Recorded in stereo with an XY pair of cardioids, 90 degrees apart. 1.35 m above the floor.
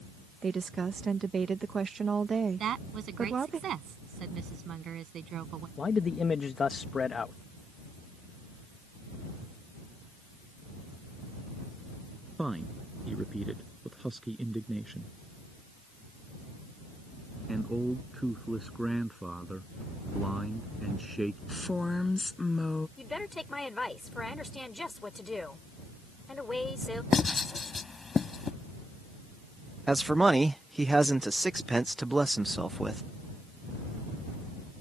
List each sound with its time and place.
0.4 s a woman speaking: 45° right
2.6 s a woman speaking: 70° right
5.8 s a man speaking: 45° left
12.4 s a woman speaking: 15° right
17.5 s a man speaking: 10° right
21.5 s a woman speaking: 20° left
23.0 s a woman speaking: 25° left
27.1 s writing: 45° left
29.9 s a man speaking: 20° right